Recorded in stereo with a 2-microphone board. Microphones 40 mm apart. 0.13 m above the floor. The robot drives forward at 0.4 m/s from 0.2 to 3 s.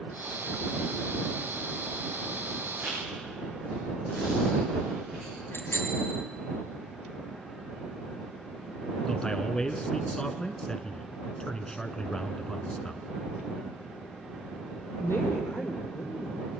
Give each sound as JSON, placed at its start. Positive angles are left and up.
{"t": 2.8, "sound": "a zipper", "side_deg": -15, "distance_m": 9.0}
{"t": 5.5, "sound": "a bicycle bell", "side_deg": 70, "distance_m": 2.5}
{"t": 9.1, "sound": "a man speaking", "side_deg": 20, "distance_m": 1.1}
{"t": 15.0, "sound": "a woman speaking", "side_deg": 70, "distance_m": 4.0}